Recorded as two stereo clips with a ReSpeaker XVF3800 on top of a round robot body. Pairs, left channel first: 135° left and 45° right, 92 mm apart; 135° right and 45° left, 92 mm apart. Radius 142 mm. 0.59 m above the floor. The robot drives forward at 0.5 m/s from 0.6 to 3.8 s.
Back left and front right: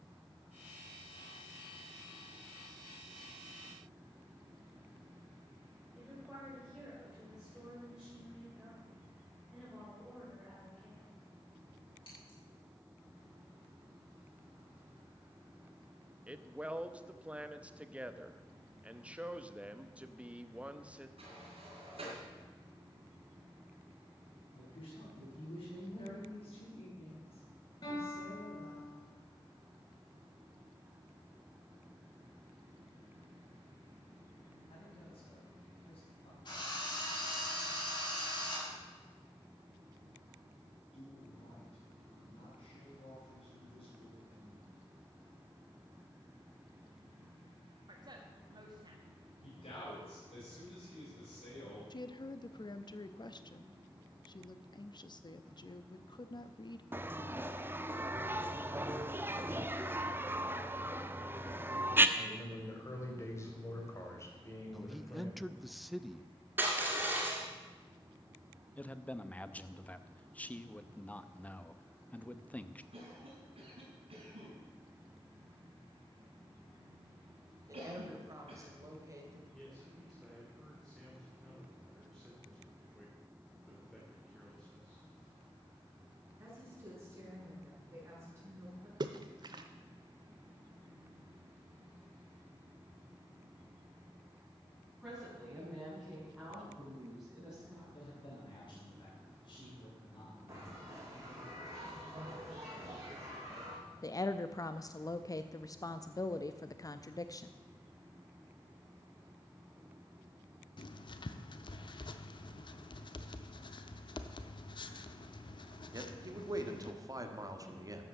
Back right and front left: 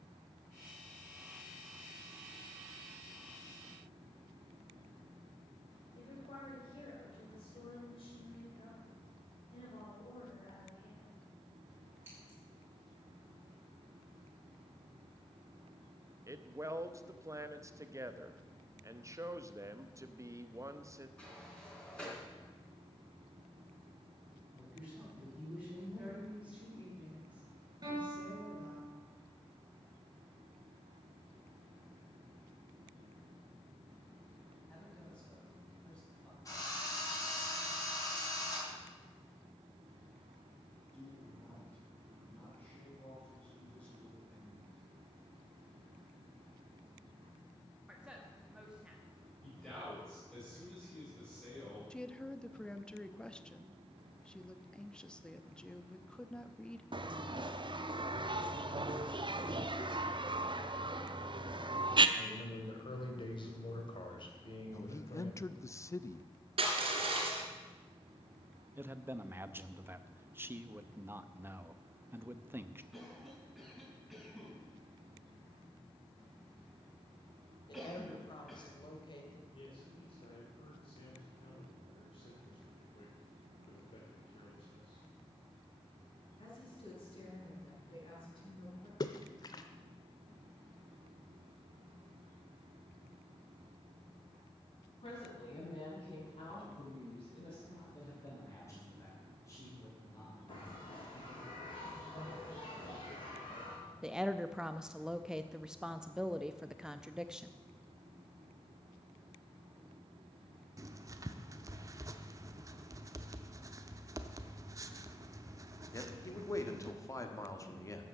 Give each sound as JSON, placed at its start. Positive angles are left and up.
{"t": 6.0, "sound": "a woman speaking", "azimuth_deg": -130, "distance_m": 3.0}
{"t": 12.0, "sound": "scissors", "azimuth_deg": 110, "distance_m": 6.5}
{"t": 16.3, "sound": "a man speaking", "azimuth_deg": 25, "distance_m": 0.9}
{"t": 21.2, "sound": "a sliding door", "azimuth_deg": -55, "distance_m": 3.5}
{"t": 24.5, "sound": "a man speaking", "azimuth_deg": 120, "distance_m": 7.5}
{"t": 25.9, "sound": "a woman speaking", "azimuth_deg": 120, "distance_m": 7.0}
{"t": 27.8, "sound": "a guitar", "azimuth_deg": 90, "distance_m": 5.5}
{"t": 34.7, "sound": "a man speaking", "azimuth_deg": 145, "distance_m": 5.5}
{"t": 36.5, "sound": "a drill", "azimuth_deg": 175, "distance_m": 5.0}
{"t": 40.9, "sound": "a man speaking", "azimuth_deg": 150, "distance_m": 7.5}
{"t": 47.9, "sound": "a woman speaking", "azimuth_deg": -35, "distance_m": 1.7}
{"t": 49.4, "sound": "a man speaking", "azimuth_deg": 145, "distance_m": 4.0}
{"t": 51.9, "sound": "a woman speaking", "azimuth_deg": 145, "distance_m": 0.9}
{"t": 56.9, "sound": "a bell", "azimuth_deg": 20, "distance_m": 0.8}
{"t": 62.2, "sound": "a man speaking", "azimuth_deg": -165, "distance_m": 2.5}
{"t": 64.7, "sound": "a man speaking", "azimuth_deg": -135, "distance_m": 0.6}
{"t": 66.6, "sound": "crushing", "azimuth_deg": 25, "distance_m": 2.0}
{"t": 68.8, "sound": "a man speaking", "azimuth_deg": 80, "distance_m": 0.8}
{"t": 72.9, "sound": "a cough", "azimuth_deg": -45, "distance_m": 5.5}
{"t": 77.7, "sound": "a woman speaking", "azimuth_deg": -100, "distance_m": 3.0}
{"t": 79.5, "sound": "a man speaking", "azimuth_deg": -140, "distance_m": 2.5}
{"t": 86.4, "sound": "a woman speaking", "azimuth_deg": -110, "distance_m": 6.5}
{"t": 89.0, "sound": "a splash", "azimuth_deg": -90, "distance_m": 0.5}
{"t": 95.0, "sound": "a woman speaking", "azimuth_deg": -125, "distance_m": 5.0}
{"t": 97.9, "sound": "a man speaking", "azimuth_deg": 170, "distance_m": 3.0}
{"t": 100.5, "sound": "a bell", "azimuth_deg": -105, "distance_m": 6.0}
{"t": 104.0, "sound": "a woman speaking", "azimuth_deg": 125, "distance_m": 0.6}
{"t": 110.8, "sound": "writing", "azimuth_deg": 100, "distance_m": 0.7}
{"t": 115.9, "sound": "a man speaking", "azimuth_deg": -90, "distance_m": 1.6}